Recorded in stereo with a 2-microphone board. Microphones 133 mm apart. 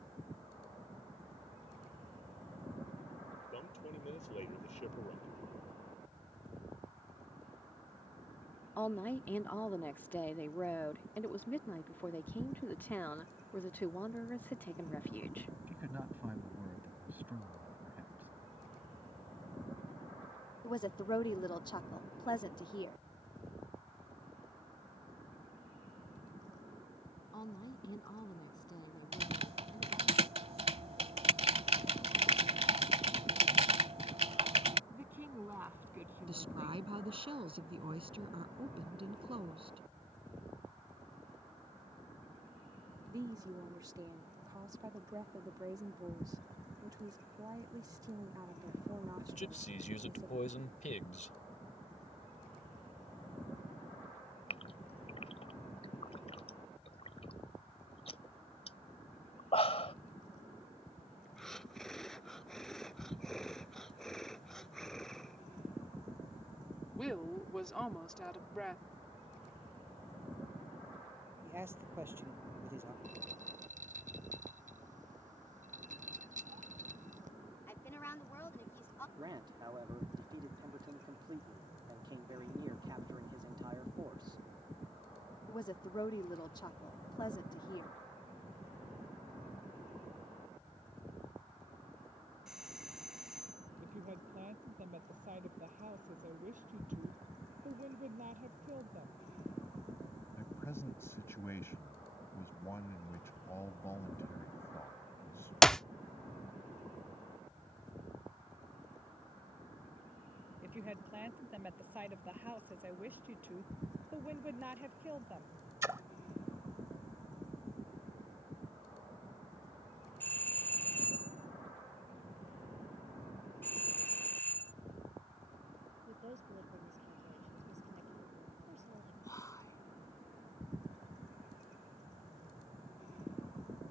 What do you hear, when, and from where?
3.5 s a man speaking: 60° left (ahead or behind)
8.8 s a woman speaking: 15° left (ahead or behind)
15.7 s a man speaking: 15° right (ahead or behind)
20.6 s a woman speaking: 35° left (ahead or behind)
27.3 s a woman speaking: 30° left (ahead or behind)
29.1 s typing on a keyboard: 50° right (ahead or behind)
34.9 s a woman speaking: 15° right (ahead or behind)
36.3 s a woman speaking: 40° right (ahead or behind)
43.1 s a woman speaking: 25° right (ahead or behind)
49.3 s a man speaking: 70° left (ahead or behind)
54.5 s a gasp: 50° left (ahead or behind)
61.2 s breathing: 5° left (ahead or behind)
66.9 s a woman speaking: 5° left (ahead or behind)
71.4 s a man speaking: 15° right (ahead or behind)
73.0 s a rattle: 70° right (ahead or behind)
77.7 s a woman speaking: 20° left (ahead or behind)
79.2 s a man speaking: 35° right (ahead or behind)
85.5 s a woman speaking: 35° left (ahead or behind)
92.5 s a doorbell: 5° right (ahead or behind)
93.8 s a woman speaking: 75° right (ahead or behind)
100.4 s a man speaking: 20° left (ahead or behind)
105.6 s a clap: 5° left (ahead or behind)
110.6 s a woman speaking: 15° right (ahead or behind)
115.8 s a splash: 20° right (ahead or behind)
120.2 s a doorbell: 15° left (ahead or behind)
126.1 s a woman speaking: 55° right (ahead or behind)
129.2 s whispering: 25° left (ahead or behind)